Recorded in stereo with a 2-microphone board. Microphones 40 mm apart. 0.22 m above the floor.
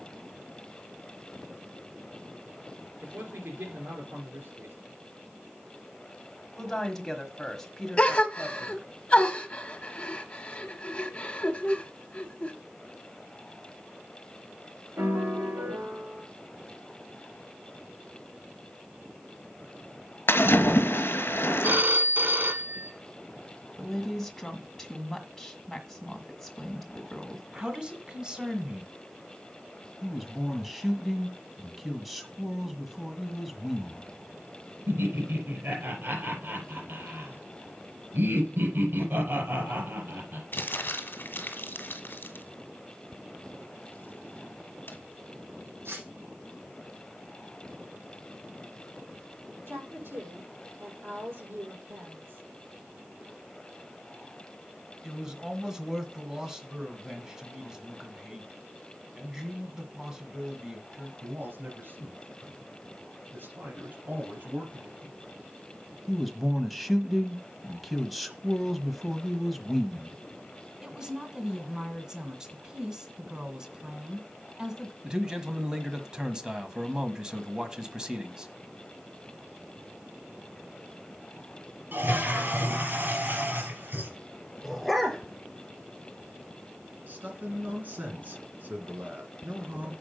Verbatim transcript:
If what we could get him out upon the risky. We'll dine together first. Peter's not The lady's drunk too much, Maximoff explained to the girl. How does it concern me? He was born shooting and killed squirrels before he was weaned. Chapter two, An Owl's Wheel of Plans. It was almost worth the loss of the revenge to meet his look of hate, and dream of the possibility of turning. The walls never sleep. The spider is always working. He was born a shooting and killed squirrels before he was weaned. It was not that he admired so much the piece the girl was playing, as the... The two gentlemen lingered at the turnstile for a moment or so to watch his proceedings. Stop the nonsense, said the lad. No harm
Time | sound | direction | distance
3.0 | a man speaking | 65° right (ahead or behind) | 3.5 m
6.5 | a woman speaking | 10° left (ahead or behind) | 1.6 m
8.0 | a gasp | 30° left (ahead or behind) | 1.4 m
15.0 | a piano | 80° right | 4 m
20.3 | a splash | 75° left (ahead or behind) | 1.1 m
21.6 | a phone ringing | 60° right (ahead or behind) | 1.0 m
23.8 | a woman speaking | 10° left (ahead or behind) | 1.7 m
27.5 | a man speaking | 20° right (ahead or behind) | 2 m
30.0 | a man speaking | centre (ahead or behind) | 1.8 m
34.9 | laughter | 65° right (ahead or behind) | 5.5 m
40.5 | crumpling | 60° left (ahead or behind) | 1.4 m
45.9 | cutlery clinking | 80° right | 6 m
49.7 | a woman speaking | 70° right (ahead or behind) | 6 m
55.0 | a man speaking | 15° right (ahead or behind) | 1.8 m
61.2 | a man speaking | 60° right (ahead or behind) | 4.5 m
66.1 | a man speaking | centre (ahead or behind) | 1.1 m
70.8 | a woman speaking | 15° right (ahead or behind) | 1.8 m
75.0 | a man speaking | 20° right (ahead or behind) | 1.3 m
81.9 | a toilet flushing | 55° right (ahead or behind) | 4 m
84.6 | a dog barking | centre (ahead or behind) | 3.5 m
87.1 | a man speaking | 50° right (ahead or behind) | 2.5 m